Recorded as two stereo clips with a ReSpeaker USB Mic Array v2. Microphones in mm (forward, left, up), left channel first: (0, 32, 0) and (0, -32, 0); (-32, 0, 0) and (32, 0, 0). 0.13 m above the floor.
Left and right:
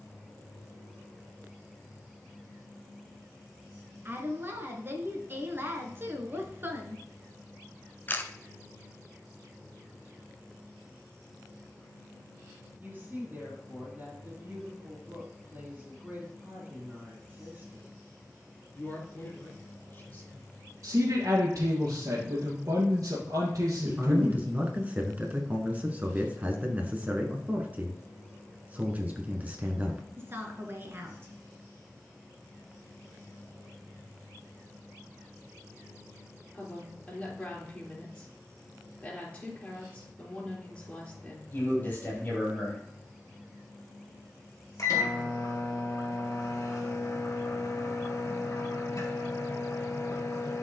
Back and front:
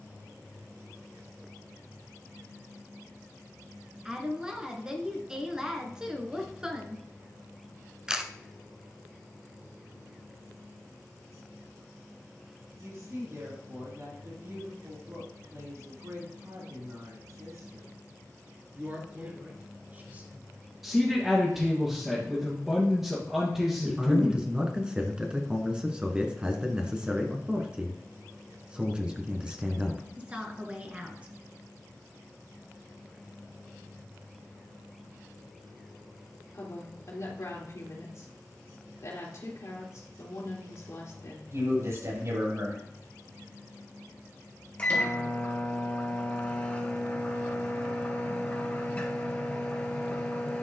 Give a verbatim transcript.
Adam Ladd. Then he's a lad too. What fun. You see, therefore, that the beautiful book plays a great part in our existence. You are quite right. Seated at a table set with abundance of untasted The army does not consider that the Congress of Soviets has the necessary authority. Soldiers begin to stand up. Sought a way out. Come on, and let brown a few minutes. Then add two carrots and one onion sliced thin. You move the step nearer her.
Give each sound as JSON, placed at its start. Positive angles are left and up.
{"t": 4.0, "sound": "a woman speaking", "azimuth_deg": -70, "distance_m": 1.2}
{"t": 8.1, "sound": "a camera shutter", "azimuth_deg": 70, "distance_m": 0.7}
{"t": 12.8, "sound": "a woman speaking", "azimuth_deg": -30, "distance_m": 3.5}
{"t": 18.7, "sound": "a man speaking", "azimuth_deg": 50, "distance_m": 2.5}
{"t": 20.8, "sound": "a man speaking", "azimuth_deg": -90, "distance_m": 2.0}
{"t": 23.9, "sound": "a man speaking", "azimuth_deg": -55, "distance_m": 1.2}
{"t": 30.2, "sound": "a woman speaking", "azimuth_deg": -60, "distance_m": 1.6}
{"t": 36.5, "sound": "a woman speaking", "azimuth_deg": 165, "distance_m": 3.0}
{"t": 41.5, "sound": "a man speaking", "azimuth_deg": 30, "distance_m": 4.0}
{"t": 44.8, "sound": "a microwave", "azimuth_deg": 115, "distance_m": 1.8}